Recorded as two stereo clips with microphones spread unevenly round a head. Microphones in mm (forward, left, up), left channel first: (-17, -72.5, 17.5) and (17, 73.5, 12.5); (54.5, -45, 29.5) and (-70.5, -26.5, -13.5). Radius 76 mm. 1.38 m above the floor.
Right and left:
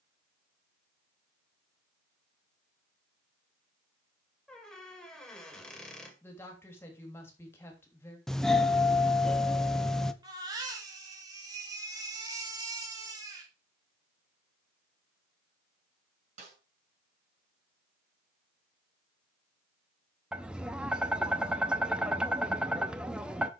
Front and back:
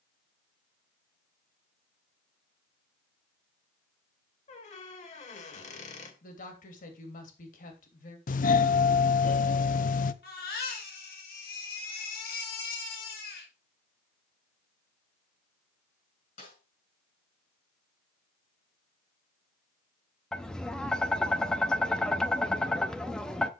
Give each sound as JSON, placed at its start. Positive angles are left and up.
{"t": 4.5, "sound": "a squeak", "azimuth_deg": -20, "distance_m": 2.0}
{"t": 6.2, "sound": "a woman speaking", "azimuth_deg": -30, "distance_m": 3.0}
{"t": 8.3, "sound": "a doorbell", "azimuth_deg": -15, "distance_m": 0.7}
{"t": 10.2, "sound": "a baby crying", "azimuth_deg": 10, "distance_m": 3.0}
{"t": 16.4, "sound": "a snare drum", "azimuth_deg": 30, "distance_m": 6.5}
{"t": 20.3, "sound": "tapping", "azimuth_deg": -5, "distance_m": 0.8}